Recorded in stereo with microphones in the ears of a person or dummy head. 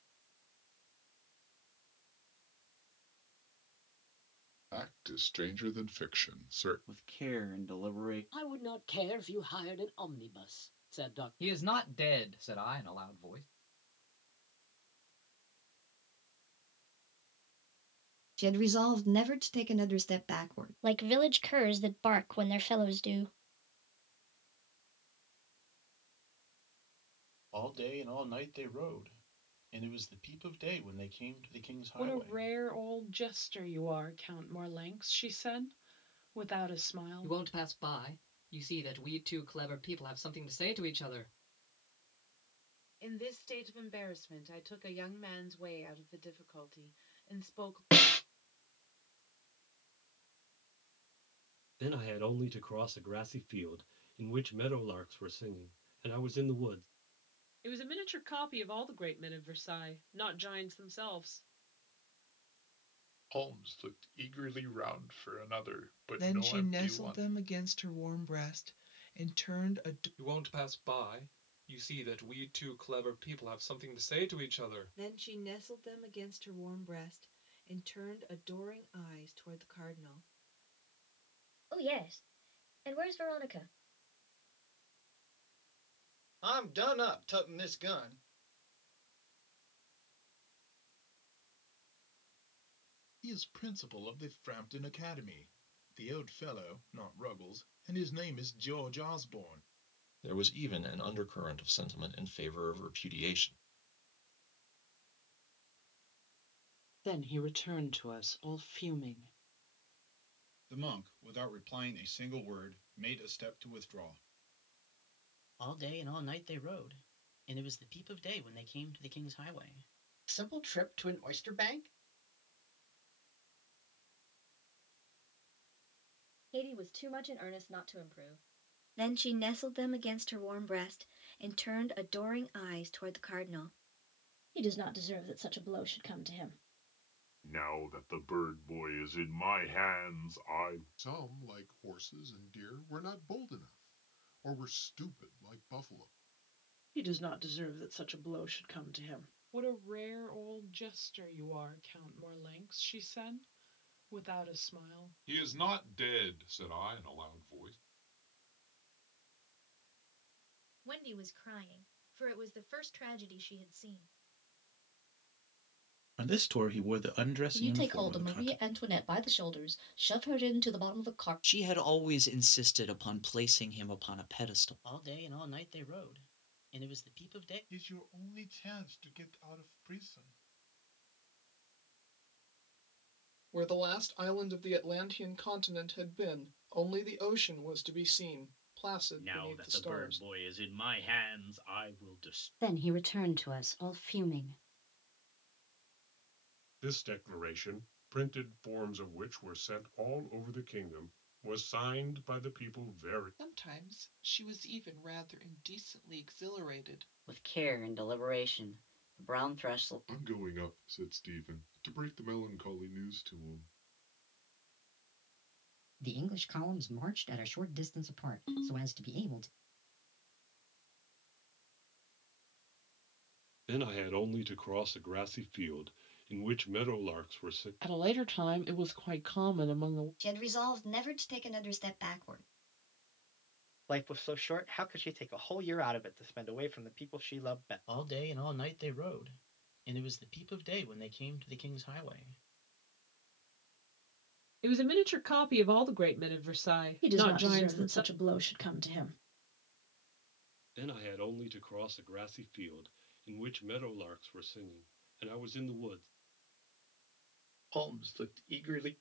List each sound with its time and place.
4.7 s a man speaking: 15° right (ahead or behind), 1.4 m; by 6.8 s 70° right (ahead or behind), 0.6 m
6.9 s a man speaking: 10° right (ahead or behind), 0.6 m
8.3 s a man speaking: 25° left (ahead or behind), 0.7 m
11.4 s a man speaking: 35° left (ahead or behind), 0.9 m
18.4 s a woman speaking: 55° right (ahead or behind), 0.5 m
20.8 s a woman speaking: 35° right (ahead or behind), 0.5 m
27.5 s a man speaking: 40° right (ahead or behind), 1.5 m
32.0 s a woman speaking: 5° right (ahead or behind), 1.1 m
37.2 s a man speaking: 25° left (ahead or behind), 1.3 m
43.0 s a woman speaking: 15° left (ahead or behind), 1.2 m
47.9 s a snare drum: 5° left (ahead or behind), 0.8 m
51.8 s a man speaking: 80° right, 0.6 m
57.6 s a woman speaking: 15° right (ahead or behind), 1.1 m
63.3 s a man speaking: centre (ahead or behind), 1.3 m
66.2 s a woman speaking: 50° left (ahead or behind), 0.8 m
70.2 s a man speaking: 50° right (ahead or behind), 1.2 m
75.0 s a woman speaking: 5° right (ahead or behind), 1.2 m
81.7 s a woman speaking: 10° right (ahead or behind), 1.3 m
86.4 s a man speaking: 40° right (ahead or behind), 1.5 m
93.2 s a man speaking: 45° left (ahead or behind), 1.0 m
100.2 s a man speaking: 35° left (ahead or behind), 0.8 m
107.0 s a woman speaking: 30° left (ahead or behind), 0.7 m
110.7 s a man speaking: 55° right (ahead or behind), 1.3 m
115.6 s a man speaking: 40° left (ahead or behind), 0.8 m
120.3 s a man speaking: 35° right (ahead or behind), 1.6 m
126.5 s a woman speaking: 20° right (ahead or behind), 1.2 m
129.0 s a woman speaking: 10° right (ahead or behind), 1.0 m
134.6 s a woman speaking: 25° right (ahead or behind), 0.9 m
137.4 s a man speaking: 15° left (ahead or behind), 0.9 m
141.0 s a man speaking: 70° left (ahead or behind), 0.7 m
146.9 s a woman speaking: 10° left (ahead or behind), 1.0 m
149.5 s a woman speaking: 50° right (ahead or behind), 1.1 m
155.3 s a man speaking: 35° right (ahead or behind), 1.6 m
160.8 s a woman speaking: 65° right (ahead or behind), 1.1 m
166.2 s a man speaking: 35° right (ahead or behind), 0.5 m
167.5 s a woman speaking: 30° right (ahead or behind), 1.4 m
171.4 s a man speaking: 40° left (ahead or behind), 0.6 m
174.8 s a man speaking: 35° left (ahead or behind), 0.9 m
177.7 s a man speaking: 15° left (ahead or behind), 1.4 m
183.5 s a woman speaking: 30° right (ahead or behind), 1.3 m
189.2 s a man speaking: 5° right (ahead or behind), 0.8 m
192.6 s a woman speaking: 15° left (ahead or behind), 0.9 m
196.8 s a man speaking: 85° right, 1.1 m
203.4 s a woman speaking: 35° right (ahead or behind), 1.2 m
207.3 s a man speaking: 10° left (ahead or behind), 1.3 m
210.1 s a man speaking: 45° right (ahead or behind), 1.6 m
216.0 s a man speaking: 75° right (ahead or behind), 1.1 m
218.5 s a ringtone: 20° left (ahead or behind), 0.8 m
223.7 s a man speaking: 35° right (ahead or behind), 0.8 m
227.8 s a woman speaking: 30° right (ahead or behind), 0.6 m
230.2 s a woman speaking: 20° left (ahead or behind), 1.3 m
233.9 s a man speaking: 10° left (ahead or behind), 0.7 m
237.9 s a man speaking: 35° left (ahead or behind), 0.9 m
244.6 s a woman speaking: 80° right, 0.5 m
247.0 s a woman speaking: 65° right (ahead or behind), 0.9 m
250.8 s a man speaking: 40° right (ahead or behind), 1.0 m
257.7 s a man speaking: 25° right (ahead or behind), 1.3 m